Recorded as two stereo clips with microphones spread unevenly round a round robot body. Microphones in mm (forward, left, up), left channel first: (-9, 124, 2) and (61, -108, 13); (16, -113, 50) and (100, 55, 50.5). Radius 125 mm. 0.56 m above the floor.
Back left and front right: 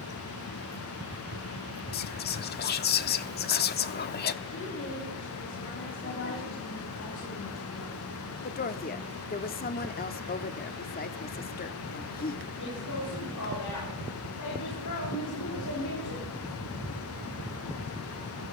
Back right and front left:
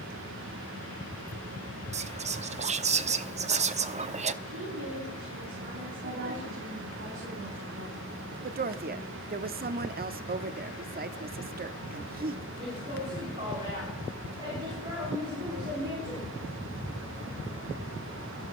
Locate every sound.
1.9 s whispering: 95° left, 0.9 m
4.5 s a woman speaking: 60° left, 8 m
6.0 s a woman speaking: 75° left, 8 m
8.4 s a woman speaking: 70° left, 1.0 m
12.6 s a woman speaking: 135° left, 10 m